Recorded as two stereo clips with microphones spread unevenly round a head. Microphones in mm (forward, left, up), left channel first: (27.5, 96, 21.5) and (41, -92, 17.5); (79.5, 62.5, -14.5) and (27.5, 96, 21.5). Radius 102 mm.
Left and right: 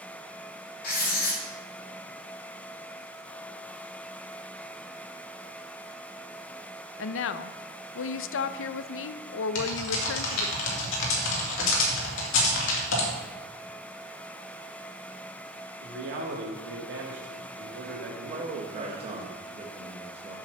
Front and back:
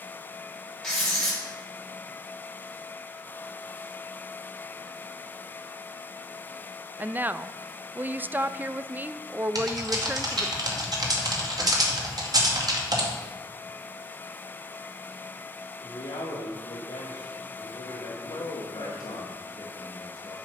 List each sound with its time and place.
0.8 s writing: 50° left, 4.5 m
7.0 s a woman speaking: 75° left, 0.5 m
9.6 s typing on a keyboard: 115° left, 2 m
15.8 s a man speaking: 65° right, 2 m
18.2 s a man speaking: 25° right, 1.0 m